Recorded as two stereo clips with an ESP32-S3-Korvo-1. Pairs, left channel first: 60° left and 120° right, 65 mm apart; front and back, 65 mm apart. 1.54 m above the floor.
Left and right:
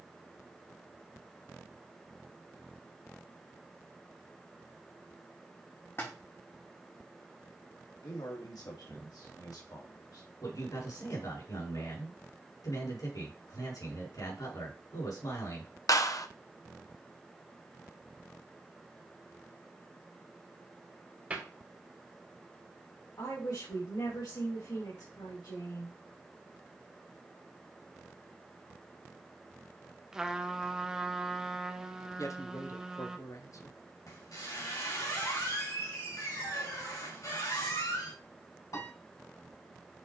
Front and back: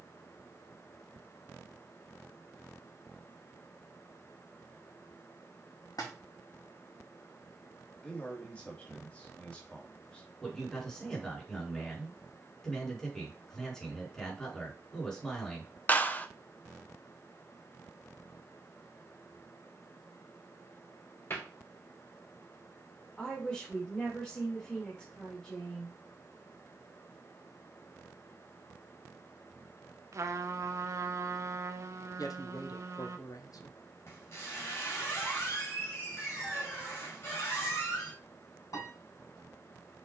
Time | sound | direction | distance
6.0 | a splash | 10° left | 2.5 m
8.0 | a man speaking | 70° left | 2 m
10.4 | a man speaking | 80° left | 4 m
15.9 | a clap | 60° left | 0.6 m
21.3 | a cupboard door | 50° right | 2.5 m
23.2 | a woman speaking | 80° left | 2.5 m
30.1 | a trumpet | 160° left | 0.7 m
32.2 | a man speaking | 25° left | 1.0 m
34.1 | a squeak | 45° left | 3 m
38.7 | a piano | 30° left | 4 m